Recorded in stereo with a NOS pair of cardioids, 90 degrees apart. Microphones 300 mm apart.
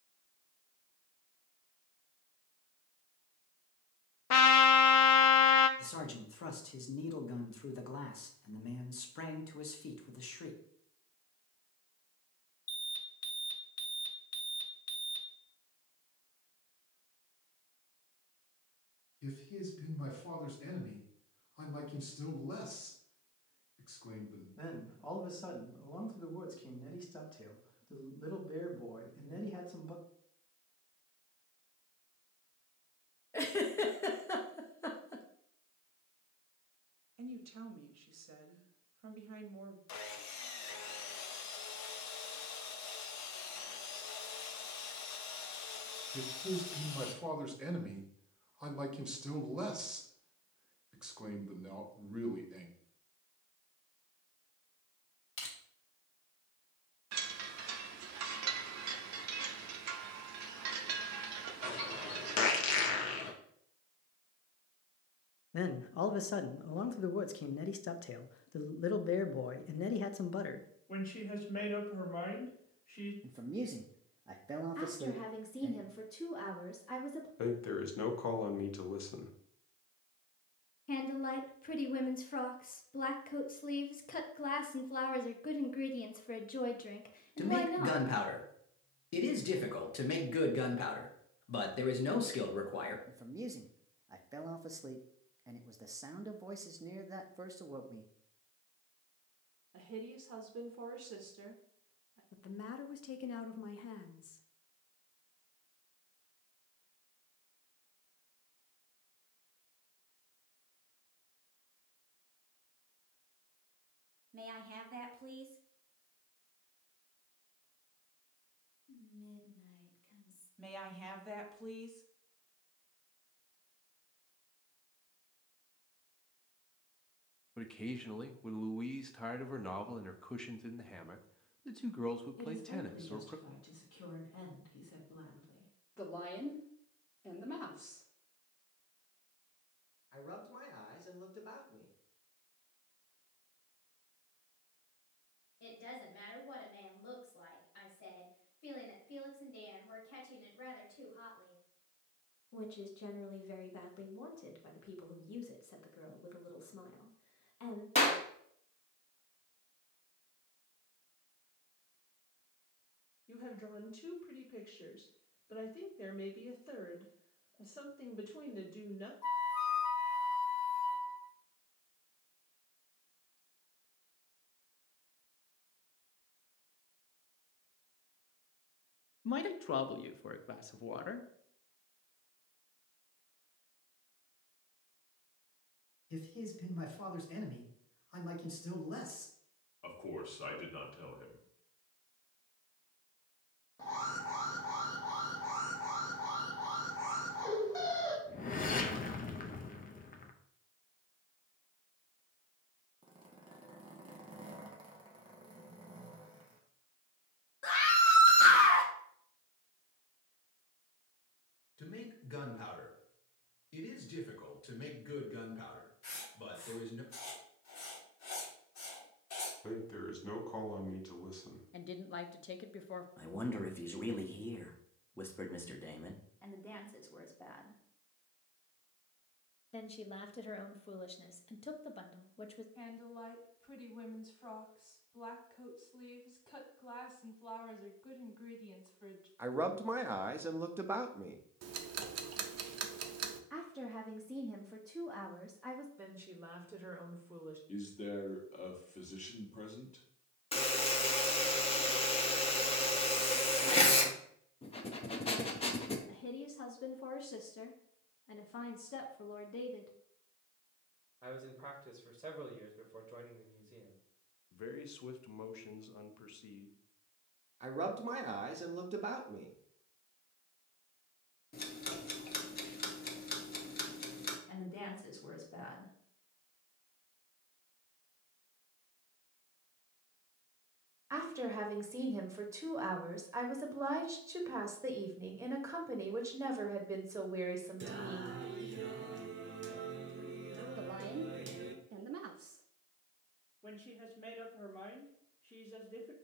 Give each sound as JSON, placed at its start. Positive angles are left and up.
{"t": 4.3, "sound": "a trumpet", "azimuth_deg": 65, "distance_m": 0.5}
{"t": 5.8, "sound": "a man speaking", "azimuth_deg": 45, "distance_m": 1.0}
{"t": 12.7, "sound": "an alarm", "azimuth_deg": 55, "distance_m": 1.0}
{"t": 19.2, "sound": "a man speaking", "azimuth_deg": 65, "distance_m": 1.4}
{"t": 24.6, "sound": "a man speaking", "azimuth_deg": 15, "distance_m": 1.8}
{"t": 33.3, "sound": "a giggle", "azimuth_deg": 10, "distance_m": 0.7}
{"t": 37.2, "sound": "a woman speaking", "azimuth_deg": -60, "distance_m": 0.9}
{"t": 39.9, "sound": "sawing", "azimuth_deg": 70, "distance_m": 0.6}
{"t": 46.1, "sound": "a man speaking", "azimuth_deg": -5, "distance_m": 1.1}
{"t": 55.4, "sound": "crushing", "azimuth_deg": 45, "distance_m": 1.4}
{"t": 57.1, "sound": "a chime", "azimuth_deg": -60, "distance_m": 0.6}
{"t": 61.6, "sound": "a bird", "azimuth_deg": 70, "distance_m": 0.9}
{"t": 65.5, "sound": "a man speaking", "azimuth_deg": 50, "distance_m": 0.6}
{"t": 70.9, "sound": "a woman speaking", "azimuth_deg": 30, "distance_m": 1.6}
{"t": 73.2, "sound": "a man speaking", "azimuth_deg": -15, "distance_m": 0.5}
{"t": 74.8, "sound": "a woman speaking", "azimuth_deg": 0, "distance_m": 1.5}
{"t": 77.4, "sound": "a man speaking", "azimuth_deg": 60, "distance_m": 0.8}
{"t": 80.9, "sound": "a woman speaking", "azimuth_deg": 30, "distance_m": 0.7}
{"t": 87.4, "sound": "a man speaking", "azimuth_deg": 60, "distance_m": 1.0}
{"t": 93.1, "sound": "a man speaking", "azimuth_deg": -10, "distance_m": 0.5}
{"t": 99.7, "sound": "a woman speaking", "azimuth_deg": -55, "distance_m": 0.7}
{"t": 102.3, "sound": "a woman speaking", "azimuth_deg": 50, "distance_m": 0.6}
{"t": 114.3, "sound": "a woman speaking", "azimuth_deg": -30, "distance_m": 1.0}
{"t": 118.9, "sound": "whispering", "azimuth_deg": 70, "distance_m": 1.3}
{"t": 120.6, "sound": "a woman speaking", "azimuth_deg": 0, "distance_m": 1.3}
{"t": 127.6, "sound": "a man speaking", "azimuth_deg": 0, "distance_m": 0.5}
{"t": 132.4, "sound": "a woman speaking", "azimuth_deg": 65, "distance_m": 1.3}
{"t": 136.0, "sound": "a woman speaking", "azimuth_deg": 10, "distance_m": 1.0}
{"t": 140.1, "sound": "a man speaking", "azimuth_deg": 50, "distance_m": 1.7}
{"t": 145.6, "sound": "a woman speaking", "azimuth_deg": 65, "distance_m": 1.7}
{"t": 152.5, "sound": "a woman speaking", "azimuth_deg": 65, "distance_m": 1.1}
{"t": 157.9, "sound": "a clap", "azimuth_deg": 20, "distance_m": 1.1}
{"t": 163.3, "sound": "a woman speaking", "azimuth_deg": 30, "distance_m": 1.4}
{"t": 169.2, "sound": "a flute", "azimuth_deg": 70, "distance_m": 0.5}
{"t": 179.2, "sound": "a man speaking", "azimuth_deg": 45, "distance_m": 0.6}
{"t": 186.1, "sound": "a man speaking", "azimuth_deg": 45, "distance_m": 1.5}
{"t": 189.8, "sound": "a man speaking", "azimuth_deg": 60, "distance_m": 1.4}
{"t": 193.8, "sound": "an alarm", "azimuth_deg": 10, "distance_m": 1.4}
{"t": 198.3, "sound": "a whoosh", "azimuth_deg": 30, "distance_m": 0.5}
{"t": 203.0, "sound": "a zipper", "azimuth_deg": -15, "distance_m": 1.2}
{"t": 207.6, "sound": "a scream", "azimuth_deg": 70, "distance_m": 1.3}
{"t": 211.8, "sound": "a man speaking", "azimuth_deg": 60, "distance_m": 1.6}
{"t": 216.0, "sound": "writing", "azimuth_deg": 65, "distance_m": 1.6}
{"t": 219.6, "sound": "a man speaking", "azimuth_deg": 15, "distance_m": 1.8}
{"t": 221.7, "sound": "a woman speaking", "azimuth_deg": 40, "distance_m": 0.6}
{"t": 223.2, "sound": "a man speaking", "azimuth_deg": 5, "distance_m": 0.8}
{"t": 226.4, "sound": "a woman speaking", "azimuth_deg": 5, "distance_m": 0.9}
{"t": 229.7, "sound": "a woman speaking", "azimuth_deg": 20, "distance_m": 0.6}
{"t": 232.8, "sound": "a woman speaking", "azimuth_deg": 15, "distance_m": 1.8}
{"t": 239.4, "sound": "a man speaking", "azimuth_deg": -10, "distance_m": 0.5}
{"t": 241.6, "sound": "ticking", "azimuth_deg": -60, "distance_m": 0.6}
{"t": 243.5, "sound": "a woman speaking", "azimuth_deg": 0, "distance_m": 0.6}
{"t": 246.0, "sound": "a woman speaking", "azimuth_deg": -10, "distance_m": 0.9}
{"t": 247.7, "sound": "a man speaking", "azimuth_deg": 25, "distance_m": 1.2}
{"t": 250.5, "sound": "a buzzer", "azimuth_deg": 20, "distance_m": 0.8}
{"t": 254.6, "sound": "breathing", "azimuth_deg": 20, "distance_m": 0.6}
{"t": 256.1, "sound": "a woman speaking", "azimuth_deg": 45, "distance_m": 0.6}
{"t": 261.2, "sound": "a man speaking", "azimuth_deg": -10, "distance_m": 1.0}
{"t": 264.5, "sound": "a man speaking", "azimuth_deg": 70, "distance_m": 0.6}
{"t": 267.6, "sound": "a man speaking", "azimuth_deg": -25, "distance_m": 0.7}
{"t": 271.5, "sound": "ticking", "azimuth_deg": 30, "distance_m": 0.8}
{"t": 274.5, "sound": "a woman speaking", "azimuth_deg": 60, "distance_m": 1.5}
{"t": 281.1, "sound": "a woman speaking", "azimuth_deg": -10, "distance_m": 1.0}
{"t": 287.8, "sound": "singing", "azimuth_deg": -40, "distance_m": 0.8}
{"t": 290.8, "sound": "a woman speaking", "azimuth_deg": -50, "distance_m": 0.5}
{"t": 293.6, "sound": "a woman speaking", "azimuth_deg": 10, "distance_m": 1.1}